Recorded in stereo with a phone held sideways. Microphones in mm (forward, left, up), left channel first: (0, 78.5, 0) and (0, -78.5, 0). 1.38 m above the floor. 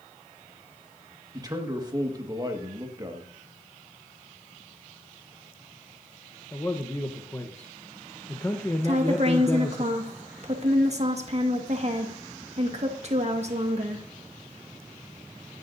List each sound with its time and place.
1.3 s a man speaking: 25° right (ahead or behind), 1.8 m
6.5 s a man speaking: 20° left (ahead or behind), 1.1 m
8.8 s a woman speaking: 50° right (ahead or behind), 1.8 m